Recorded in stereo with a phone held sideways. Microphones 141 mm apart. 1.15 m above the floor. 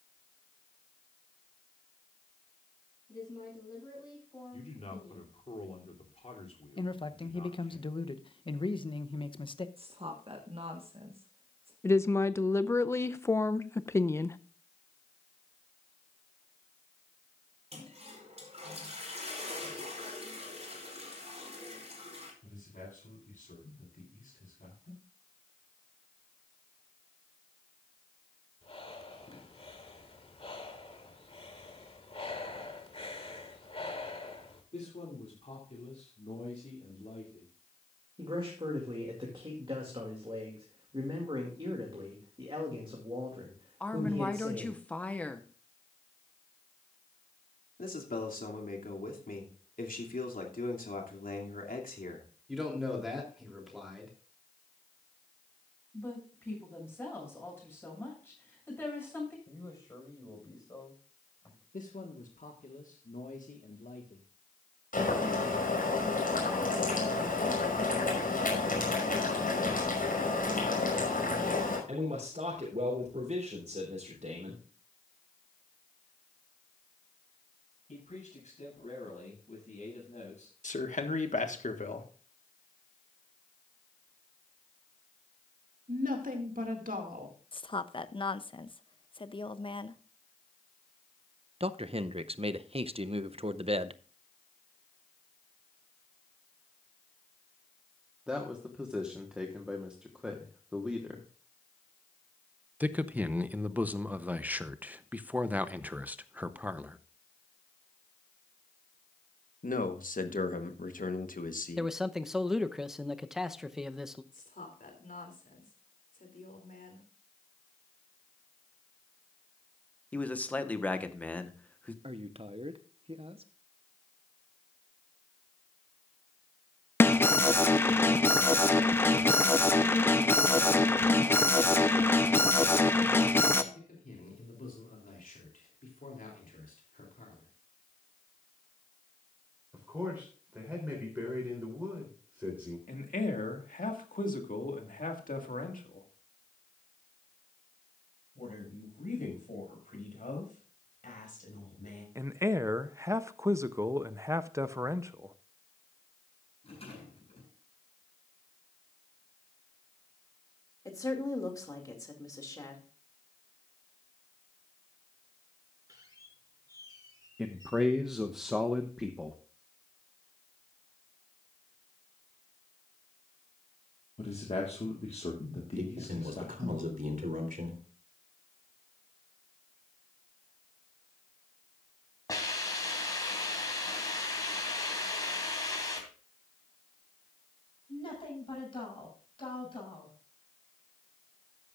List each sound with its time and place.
3.1 s a woman speaking: 25° left (ahead or behind), 7.5 m
4.5 s a man speaking: 45° left (ahead or behind), 3 m
6.8 s a man speaking: 35° left (ahead or behind), 0.8 m
9.8 s a woman speaking: 40° right (ahead or behind), 1.3 m
11.8 s a woman speaking: 20° left (ahead or behind), 0.5 m
17.7 s a toilet flushing: 50° right (ahead or behind), 4 m
22.4 s a man speaking: 65° left (ahead or behind), 8.5 m
28.6 s breathing: 40° left (ahead or behind), 1.9 m
34.7 s a man speaking: 50° left (ahead or behind), 2.5 m
38.2 s a man speaking: 35° right (ahead or behind), 2 m
43.8 s a woman speaking: 10° left (ahead or behind), 0.9 m
47.8 s a man speaking: 75° left (ahead or behind), 2.5 m
52.5 s a man speaking: centre (ahead or behind), 3 m
55.9 s a woman speaking: 15° left (ahead or behind), 7 m
59.5 s a man speaking: 25° left (ahead or behind), 5.5 m
61.7 s a man speaking: 65° left (ahead or behind), 1.5 m
64.9 s boiling: 80° left, 5.5 m
71.9 s a man speaking: 55° right (ahead or behind), 3.5 m
77.9 s a man speaking: 55° left (ahead or behind), 7.5 m
80.6 s a man speaking: 60° left (ahead or behind), 1.4 m
85.9 s a woman speaking: 75° right (ahead or behind), 2 m
87.5 s a woman speaking: 35° left (ahead or behind), 0.7 m
91.6 s a man speaking: 45° right (ahead or behind), 0.6 m
98.3 s a man speaking: 5° right (ahead or behind), 1.2 m
102.8 s a man speaking: 10° right (ahead or behind), 0.7 m
109.6 s a man speaking: 70° left (ahead or behind), 1.2 m
111.8 s a man speaking: 5° right (ahead or behind), 0.8 m
114.3 s a woman speaking: 70° left (ahead or behind), 3 m
120.1 s a man speaking: 10° left (ahead or behind), 1.1 m
122.0 s a man speaking: 40° right (ahead or behind), 0.8 m
127.0 s an alarm: 15° left (ahead or behind), 0.7 m
133.7 s a man speaking: 75° left (ahead or behind), 3 m
139.7 s a man speaking: 10° right (ahead or behind), 3.5 m
142.9 s a man speaking: 70° left (ahead or behind), 1.9 m
148.3 s a woman speaking: 70° left (ahead or behind), 6 m
152.2 s a man speaking: 20° right (ahead or behind), 0.6 m
156.6 s a rattle: 45° left (ahead or behind), 8 m
160.8 s a woman speaking: 25° left (ahead or behind), 2.5 m
165.9 s a squeak: 25° right (ahead or behind), 4 m
167.4 s a man speaking: 5° right (ahead or behind), 0.8 m
174.2 s a man speaking: 45° left (ahead or behind), 1.5 m
175.8 s a man speaking: 70° right (ahead or behind), 3 m
182.3 s a hiss: 25° left (ahead or behind), 3 m
187.9 s a woman speaking: 40° left (ahead or behind), 7 m